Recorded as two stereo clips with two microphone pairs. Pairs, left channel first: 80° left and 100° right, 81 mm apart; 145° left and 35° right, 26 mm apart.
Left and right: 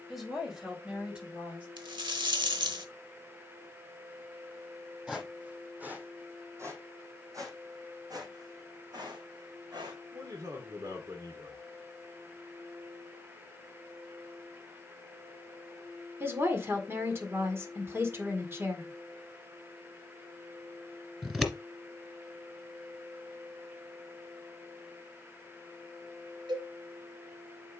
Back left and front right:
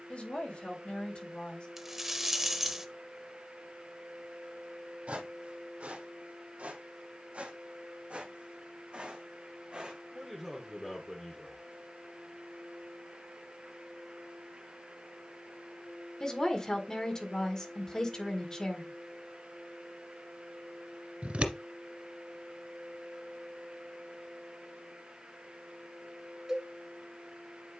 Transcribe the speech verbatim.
His wife helped Mary to rise. What are you talking about, Benito? His wife helped Mary to rise and placed her in a chair.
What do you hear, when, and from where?
0.1 s a woman speaking: 170° left, 3.5 m; by 1.7 s 170° right, 4.5 m
1.8 s a rattle: 110° right, 1.0 m
5.1 s footsteps: 20° right, 1.8 m; by 10.0 s 80° right, 3.5 m
10.1 s a man speaking: 140° right, 1.7 m
16.2 s a woman speaking: 155° right, 2.0 m
21.2 s scissors: 15° right, 1.7 m
26.5 s a cowbell: 105° right, 2.5 m